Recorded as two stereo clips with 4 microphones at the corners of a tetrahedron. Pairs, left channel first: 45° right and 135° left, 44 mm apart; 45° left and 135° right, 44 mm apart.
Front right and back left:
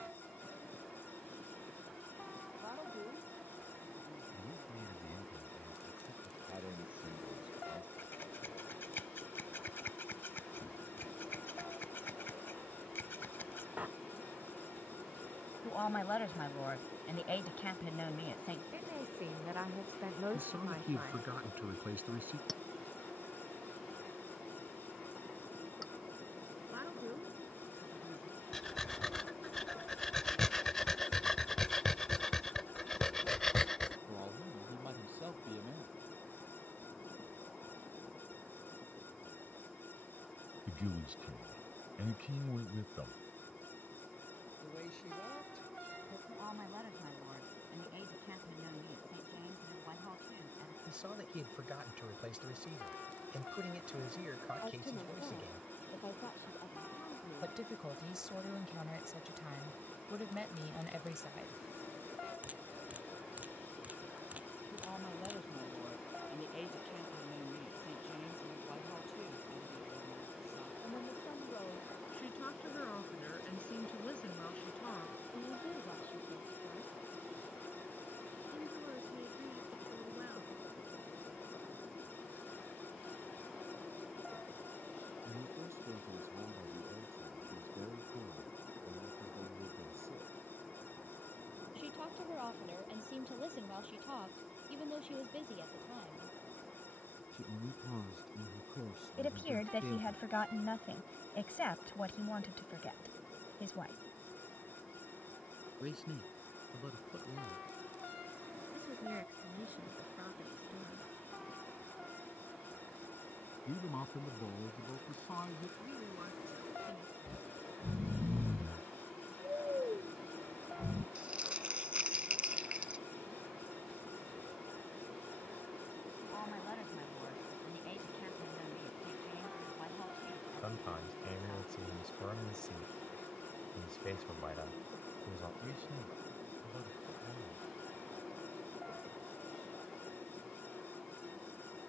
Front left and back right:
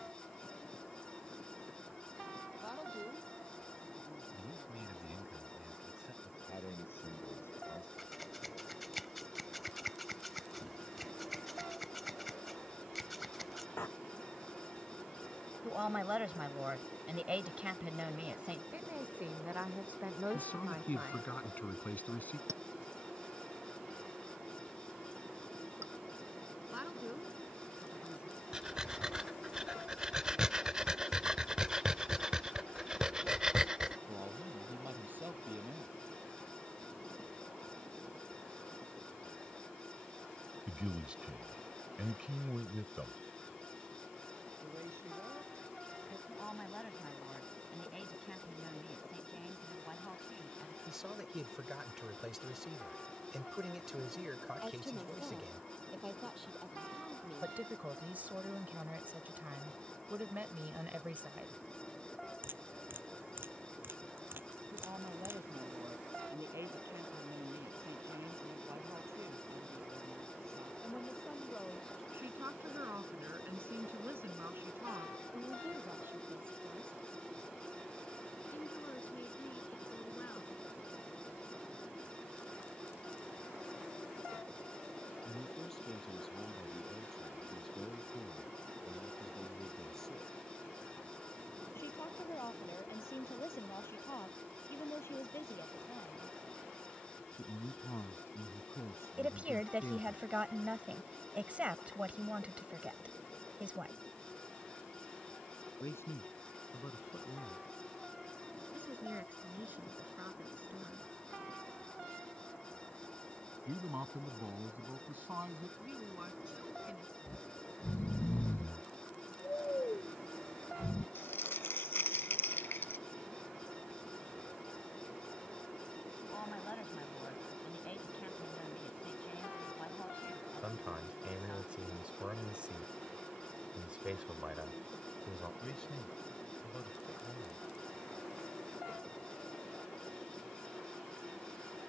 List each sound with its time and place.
2.6 s a woman speaking: 150° left
4.3 s a man speaking: 65° right
6.2 s a man speaking: 75° left
8.0 s scissors: 40° right
13.8 s a door slam: 75° left
15.6 s a woman speaking: 80° right
18.7 s a woman speaking: 175° left
20.3 s a man speaking: 95° left
22.5 s a clink: 130° right
26.7 s a woman speaking: 165° left
28.5 s breathing: 100° right
34.1 s a man speaking: straight behind
40.7 s a man speaking: 175° left
44.6 s a woman speaking: 120° right
46.3 s a woman speaking: 130° left
50.9 s a man speaking: 160° left
54.6 s a woman speaking: 50° right
57.4 s a woman speaking: 160° right
62.4 s dripping: 170° right
64.7 s a woman speaking: 140° right
70.8 s a woman speaking: 35° right
72.1 s a woman speaking: 105° right
75.3 s a woman speaking: 95° right
78.5 s a woman speaking: 90° left
85.2 s a man speaking: 125° left
91.8 s a woman speaking: 70° left
97.3 s a man speaking: 55° left
99.2 s a woman speaking: 85° right
105.8 s a man speaking: 55° left
108.7 s a woman speaking: straight behind
113.7 s a man speaking: 95° right
115.8 s a woman speaking: 160° left
117.3 s snoring: 95° left
121.2 s crumpling: 75° left
126.2 s a woman speaking: straight ahead
130.6 s a man speaking: 100° right
135.6 s a man speaking: 110° left